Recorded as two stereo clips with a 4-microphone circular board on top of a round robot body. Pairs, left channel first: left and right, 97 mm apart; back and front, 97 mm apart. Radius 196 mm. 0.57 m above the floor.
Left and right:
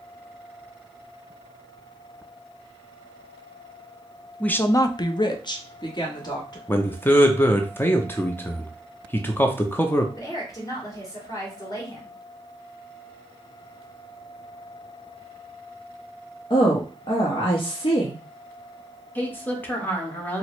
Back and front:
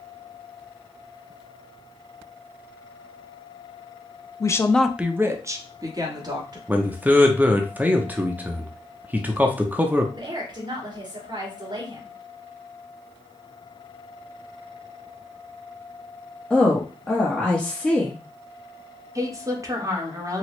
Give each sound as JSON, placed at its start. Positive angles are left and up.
{"t": 4.4, "sound": "a woman speaking", "azimuth_deg": 165, "distance_m": 0.6}
{"t": 6.7, "sound": "a man speaking", "azimuth_deg": 50, "distance_m": 0.8}
{"t": 10.2, "sound": "a woman speaking", "azimuth_deg": 40, "distance_m": 1.8}
{"t": 16.5, "sound": "a woman speaking", "azimuth_deg": 95, "distance_m": 0.9}
{"t": 19.1, "sound": "a woman speaking", "azimuth_deg": 30, "distance_m": 1.3}